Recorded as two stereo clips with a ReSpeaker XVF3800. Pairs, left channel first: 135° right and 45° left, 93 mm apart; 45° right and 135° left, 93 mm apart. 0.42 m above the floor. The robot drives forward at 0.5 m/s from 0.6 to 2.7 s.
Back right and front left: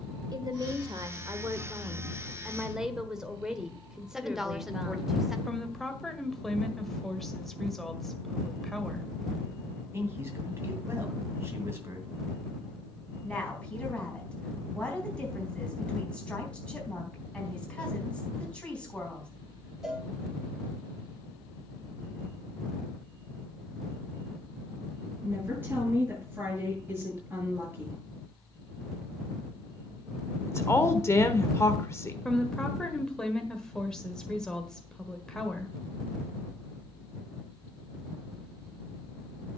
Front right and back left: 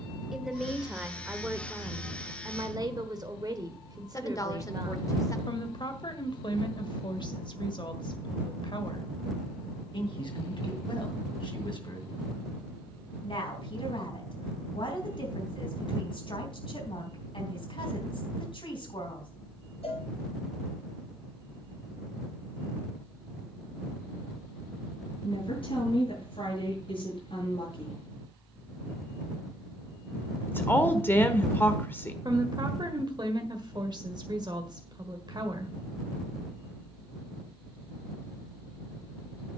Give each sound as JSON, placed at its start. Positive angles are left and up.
{"t": 0.3, "sound": "a woman speaking", "azimuth_deg": 50, "distance_m": 1.2}
{"t": 4.1, "sound": "a woman speaking", "azimuth_deg": -40, "distance_m": 1.0}
{"t": 5.5, "sound": "a woman speaking", "azimuth_deg": -50, "distance_m": 1.6}
{"t": 9.9, "sound": "a man speaking", "azimuth_deg": -15, "distance_m": 2.5}
{"t": 13.2, "sound": "a woman speaking", "azimuth_deg": -60, "distance_m": 4.0}
{"t": 19.8, "sound": "a cowbell", "azimuth_deg": -40, "distance_m": 1.9}
{"t": 25.2, "sound": "a woman speaking", "azimuth_deg": -20, "distance_m": 6.5}
{"t": 30.5, "sound": "a woman speaking", "azimuth_deg": -95, "distance_m": 1.3}
{"t": 32.2, "sound": "a woman speaking", "azimuth_deg": 145, "distance_m": 1.4}